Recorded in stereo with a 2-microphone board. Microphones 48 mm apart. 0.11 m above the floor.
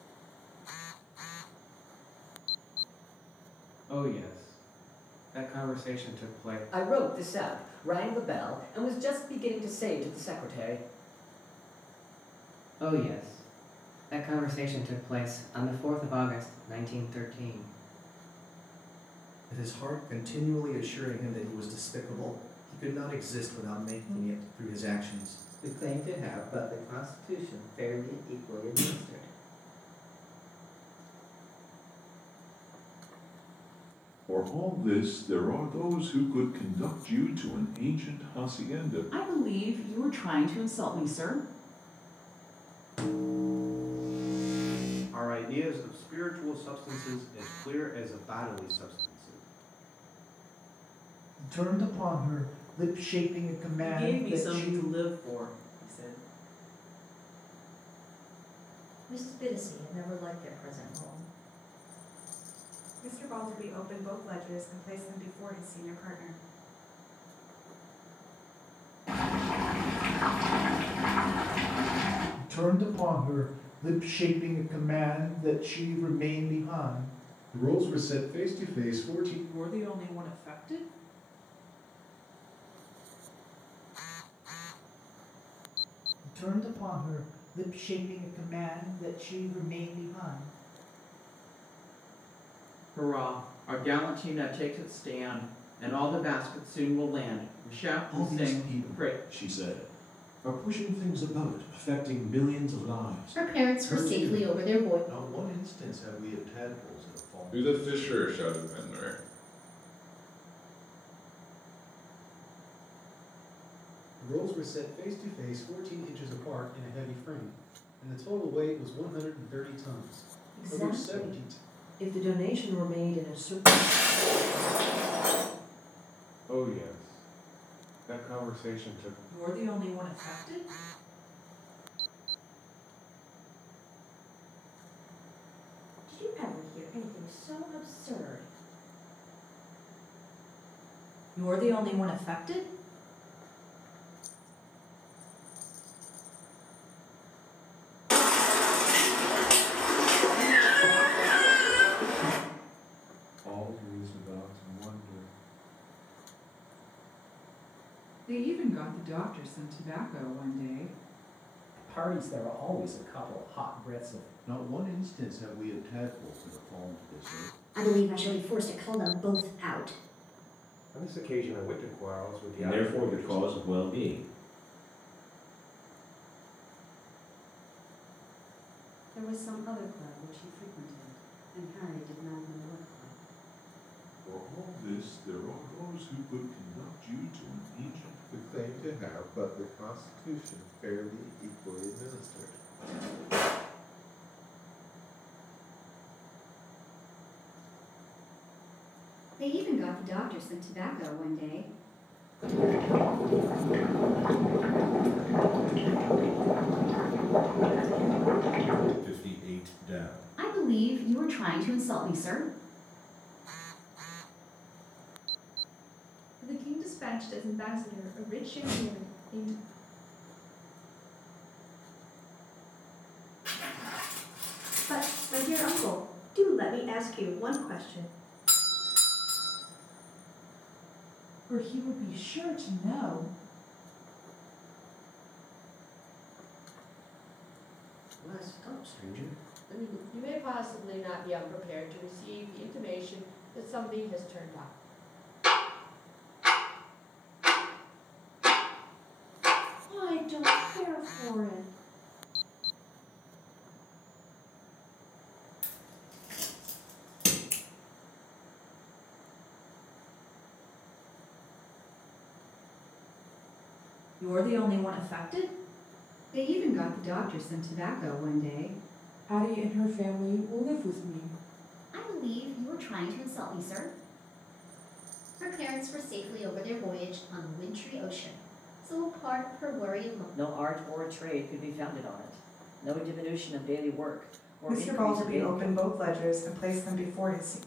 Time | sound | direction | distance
3.9 | a man speaking | 25° right (ahead or behind) | 1.2 m
6.7 | a man speaking | 10° left (ahead or behind) | 1.2 m
12.8 | a man speaking | 5° right (ahead or behind) | 1.0 m
19.5 | a man speaking | centre (ahead or behind) | 1.5 m
25.6 | a man speaking | 35° right (ahead or behind) | 1.5 m
28.8 | a clunk | 15° right (ahead or behind) | 1.9 m
34.3 | a man speaking | 35° right (ahead or behind) | 1.3 m
39.1 | a woman speaking | 5° right (ahead or behind) | 1.1 m
43.0 | a microwave | 10° left (ahead or behind) | 1.4 m
45.1 | a man speaking | centre (ahead or behind) | 1.1 m
51.4 | a man speaking | 15° right (ahead or behind) | 1.1 m
53.8 | a woman speaking | 15° right (ahead or behind) | 1.3 m
59.1 | a woman speaking | 10° left (ahead or behind) | 1.3 m
63.0 | a woman speaking | 5° left (ahead or behind) | 1.3 m
69.1 | boiling | 5° right (ahead or behind) | 1.4 m
72.4 | a man speaking | 40° right (ahead or behind) | 1.7 m
77.5 | a man speaking | 30° right (ahead or behind) | 1.8 m
79.5 | a woman speaking | 10° left (ahead or behind) | 1.8 m
86.2 | a man speaking | 25° left (ahead or behind) | 1.5 m
93.0 | a woman speaking | 20° left (ahead or behind) | 1.4 m
98.1 | a man speaking | 25° right (ahead or behind) | 1.9 m
103.3 | a woman speaking | 25° right (ahead or behind) | 1.6 m
105.1 | a man speaking | centre (ahead or behind) | 1.5 m
107.5 | a man speaking | centre (ahead or behind) | 1.3 m
114.2 | a man speaking | 5° left (ahead or behind) | 1.4 m
120.6 | a woman speaking | 15° left (ahead or behind) | 1.7 m
123.7 | breaking glass | 50° right (ahead or behind) | 2.0 m
126.5 | a man speaking | 30° right (ahead or behind) | 1.3 m
129.3 | a woman speaking | 15° right (ahead or behind) | 1.7 m
136.1 | a woman speaking | 30° right (ahead or behind) | 1.5 m
141.4 | a woman speaking | 5° right (ahead or behind) | 1.2 m
148.1 | a baby crying | 15° left (ahead or behind) | 0.7 m
153.4 | a man speaking | 45° right (ahead or behind) | 1.8 m
158.3 | a woman speaking | 15° right (ahead or behind) | 1.3 m
161.8 | a man speaking | 5° left (ahead or behind) | 1.2 m
164.5 | a man speaking | 20° right (ahead or behind) | 1.6 m
167.8 | a woman speaking | 5° right (ahead or behind) | 1.3 m
170.9 | a man speaking | 15° left (ahead or behind) | 1.2 m
172.6 | a man speaking | 40° right (ahead or behind) | 1.7 m
179.2 | a woman speaking | 10° right (ahead or behind) | 1.1 m
184.2 | a man speaking | 35° right (ahead or behind) | 1.7 m
188.3 | a man speaking | 10° left (ahead or behind) | 1.6 m
192.8 | a drawer | 60° right (ahead or behind) | 1.4 m
199.4 | a woman speaking | 5° left (ahead or behind) | 1.9 m
202.4 | boiling | 20° right (ahead or behind) | 1.4 m
209.0 | a man speaking | 15° right (ahead or behind) | 1.2 m
210.4 | a woman speaking | 25° right (ahead or behind) | 1.3 m
216.4 | a woman speaking | 15° left (ahead or behind) | 1.1 m
218.6 | a whoosh | 45° right (ahead or behind) | 0.9 m
223.4 | a zipper | 30° right (ahead or behind) | 1.9 m
224.9 | a woman speaking | centre (ahead or behind) | 1.2 m
228.5 | a doorbell | 15° right (ahead or behind) | 1.7 m
231.5 | a woman speaking | 10° left (ahead or behind) | 1.7 m
238.2 | a man speaking | centre (ahead or behind) | 1.5 m
240.1 | a woman speaking | 15° left (ahead or behind) | 1.2 m
245.4 | ticking | 20° right (ahead or behind) | 0.8 m
249.9 | a woman speaking | 5° right (ahead or behind) | 1.6 m
255.6 | scissors | 10° left (ahead or behind) | 1.4 m
257.5 | scissors | 60° right (ahead or behind) | 0.5 m
264.2 | a woman speaking | 30° right (ahead or behind) | 1.8 m
266.3 | a woman speaking | 20° left (ahead or behind) | 1.3 m
269.3 | a woman speaking | 10° right (ahead or behind) | 1.7 m
271.9 | a woman speaking | 20° right (ahead or behind) | 1.2 m
275.4 | a woman speaking | 15° right (ahead or behind) | 1.2 m
280.4 | a man speaking | 35° right (ahead or behind) | 1.7 m
284.7 | a woman speaking | 20° left (ahead or behind) | 1.3 m